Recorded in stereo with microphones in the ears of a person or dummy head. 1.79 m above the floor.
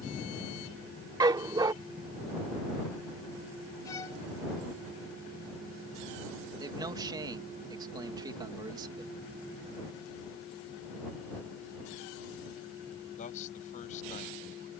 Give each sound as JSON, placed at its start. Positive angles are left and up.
{"t": 1.2, "sound": "a dog barking", "side_deg": -25}
{"t": 3.9, "sound": "a violin", "side_deg": 20}
{"t": 6.6, "sound": "a man speaking", "side_deg": -25}
{"t": 13.2, "sound": "a man speaking", "side_deg": 45}